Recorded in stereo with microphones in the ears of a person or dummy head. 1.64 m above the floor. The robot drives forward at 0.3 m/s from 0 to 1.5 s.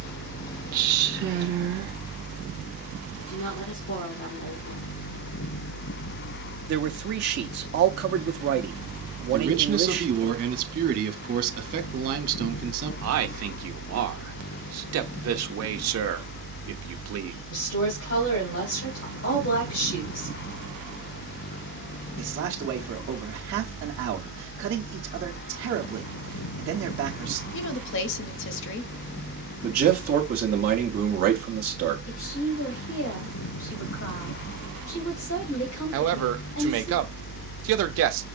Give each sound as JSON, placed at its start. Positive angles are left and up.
{"t": 0.7, "sound": "a woman speaking", "side_deg": -50, "distance_m": 0.7}
{"t": 3.2, "sound": "a woman speaking", "side_deg": 85, "distance_m": 1.9}
{"t": 6.7, "sound": "a man speaking", "side_deg": -55, "distance_m": 0.5}
{"t": 9.3, "sound": "a man speaking", "side_deg": -45, "distance_m": 0.8}
{"t": 13.0, "sound": "a man speaking", "side_deg": -80, "distance_m": 0.7}
{"t": 17.5, "sound": "a woman speaking", "side_deg": 65, "distance_m": 2.0}
{"t": 22.2, "sound": "a man speaking", "side_deg": -70, "distance_m": 1.0}
{"t": 27.5, "sound": "a woman speaking", "side_deg": 70, "distance_m": 0.6}
{"t": 29.6, "sound": "a man speaking", "side_deg": -55, "distance_m": 0.9}
{"t": 32.1, "sound": "a woman speaking", "side_deg": 65, "distance_m": 2.5}
{"t": 35.9, "sound": "a man speaking", "side_deg": -70, "distance_m": 0.6}